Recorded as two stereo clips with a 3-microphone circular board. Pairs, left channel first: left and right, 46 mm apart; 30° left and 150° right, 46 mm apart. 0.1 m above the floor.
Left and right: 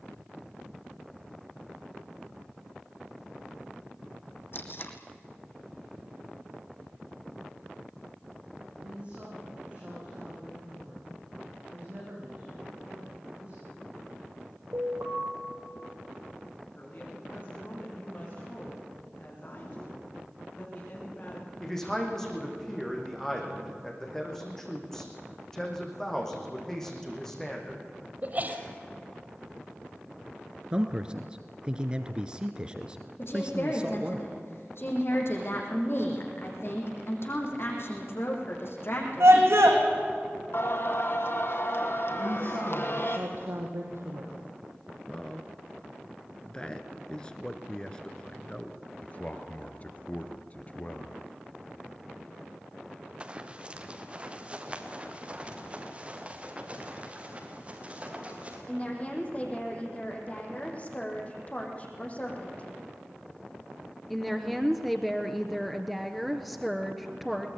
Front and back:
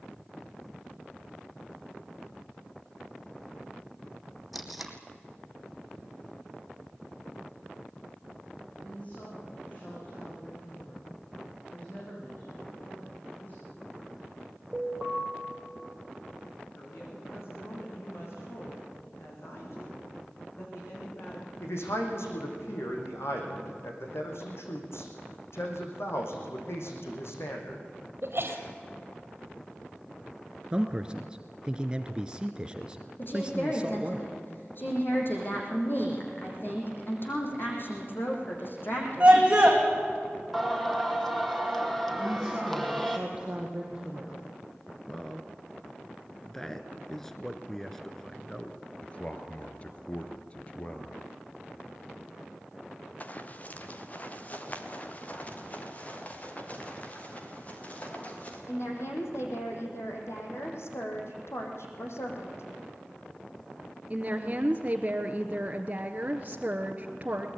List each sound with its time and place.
4.5 s tape being pulled: 120° left, 2 m
8.8 s a woman speaking: 25° right, 8.5 m
14.7 s an alarm: 75° right, 4 m
16.8 s a woman speaking: 40° left, 7.5 m
21.6 s a man speaking: 10° left, 5 m
28.2 s a sneeze: 130° right, 3 m
30.7 s a man speaking: 120° right, 1.2 m
33.2 s a woman speaking: 65° left, 6 m
39.2 s a scream: 85° right, 5.5 m
40.5 s singing: 115° left, 2.5 m
42.2 s a woman speaking: 80° right, 4 m
45.1 s a man speaking: 95° left, 1.2 m
49.0 s a man speaking: 65° left, 1.5 m
53.2 s running footsteps: 25° right, 2 m; by 58.6 s 30° right, 5.5 m
58.7 s a woman speaking: 35° left, 4.5 m
64.1 s a woman speaking: 175° left, 1.4 m